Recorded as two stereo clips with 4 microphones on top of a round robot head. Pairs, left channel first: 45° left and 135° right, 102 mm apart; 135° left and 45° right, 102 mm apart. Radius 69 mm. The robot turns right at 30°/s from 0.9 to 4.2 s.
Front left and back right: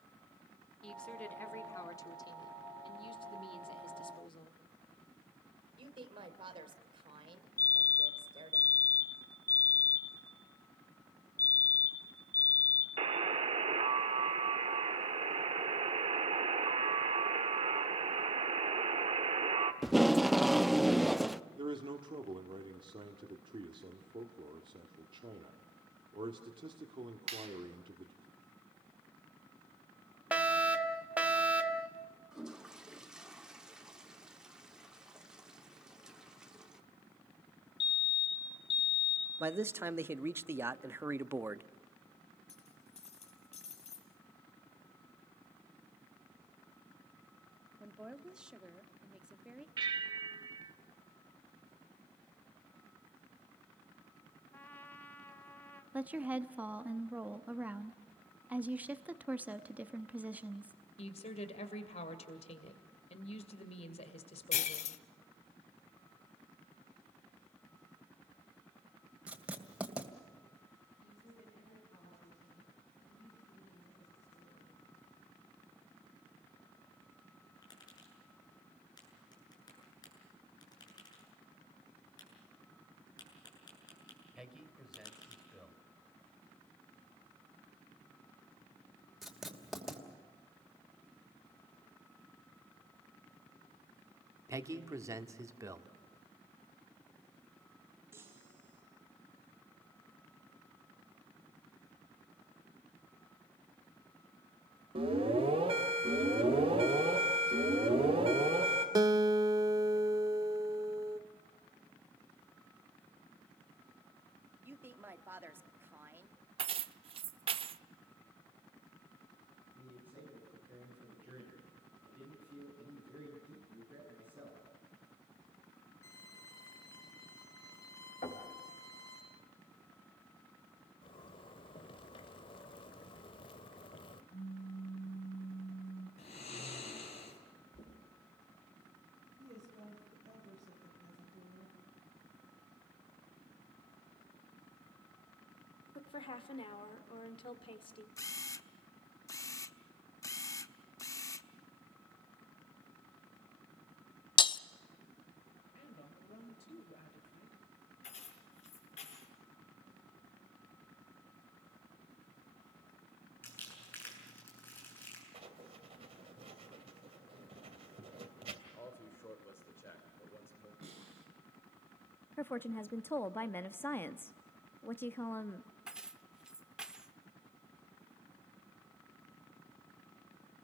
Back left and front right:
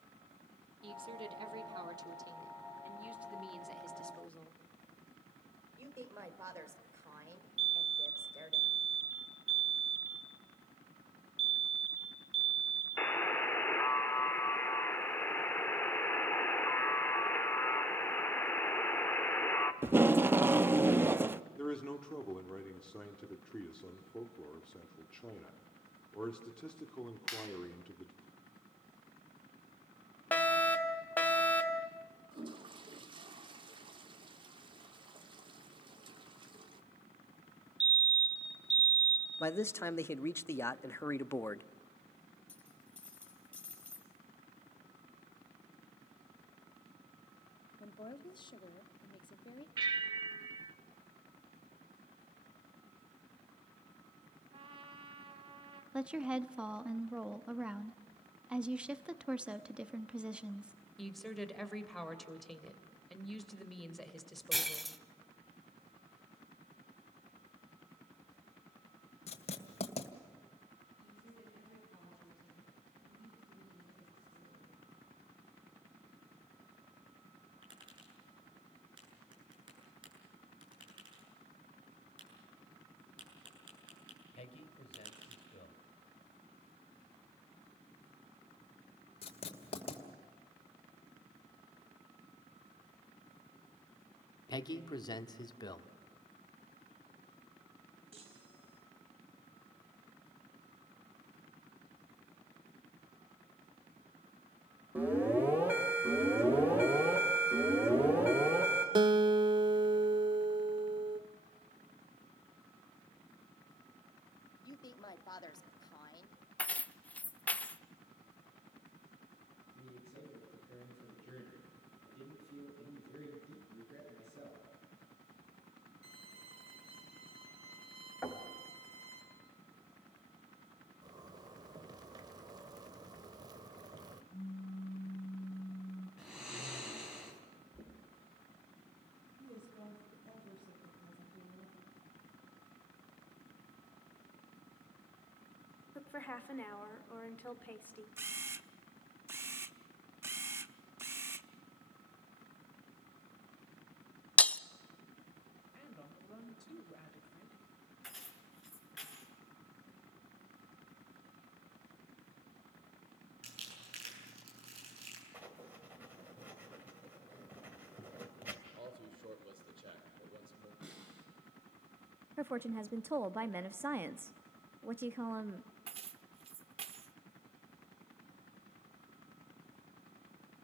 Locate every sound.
0.8 s a woman speaking: 35° right, 1.8 m; by 4.6 s 60° left, 1.8 m
5.8 s a woman speaking: 105° right, 2.5 m
7.6 s a fire alarm: 20° right, 5.5 m
13.0 s a buzzer: 150° right, 1.3 m
19.8 s tape being pulled: 50° right, 0.6 m
21.6 s a man speaking: 145° right, 1.6 m
27.3 s a clap: 140° right, 3.5 m
30.3 s a fire alarm: 175° left, 1.6 m
32.3 s a toilet flushing: 55° right, 1.7 m
37.8 s a fire alarm: 40° left, 5 m
39.4 s a man speaking: straight behind, 0.7 m
42.5 s a dropped coin: 60° left, 6 m
47.8 s a woman speaking: 145° left, 1.1 m
49.8 s a bell: 90° right, 0.8 m
54.5 s a trumpet: 25° right, 1.7 m
55.9 s a woman speaking: 100° right, 0.9 m
61.0 s a woman speaking: 50° left, 2 m
64.5 s breaking glass: 45° left, 0.7 m
69.3 s writing: 145° left, 2 m
71.0 s a woman speaking: 15° right, 9 m
77.6 s tapping: 5° right, 7.5 m
84.3 s a man speaking: 140° left, 3 m
89.2 s writing: 135° left, 3 m
94.5 s a man speaking: 170° left, 1.6 m
98.1 s a chime: 70° right, 4 m
105.0 s an alarm: 115° right, 4.5 m
109.0 s a guitar: 85° right, 1.0 m
114.6 s a woman speaking: 165° left, 1.4 m
116.6 s keys jangling: 150° right, 0.7 m
119.8 s a man speaking: 65° right, 8 m
126.0 s a violin: 20° right, 4 m
128.2 s knocking: 60° left, 4 m
131.0 s a zipper: 5° left, 1.1 m
134.3 s a pop: 60° left, 3.5 m
136.2 s snoring: 40° left, 4 m
137.7 s knocking: 15° left, 8.5 m
139.4 s a woman speaking: 80° right, 8 m
145.9 s a woman speaking: 65° left, 1.8 m
148.2 s a camera shutter: 10° left, 0.8 m
154.4 s breaking glass: 65° left, 0.5 m
155.8 s a woman speaking: 55° left, 3 m
158.0 s keys jangling: 45° left, 5.5 m
163.4 s crumpling: 25° right, 7 m
165.3 s writing: 115° right, 3 m
168.7 s a man speaking: 20° right, 2.5 m
170.8 s a snare drum: 120° right, 8.5 m
172.4 s a woman speaking: straight ahead, 0.6 m
175.9 s keys jangling: 55° right, 0.9 m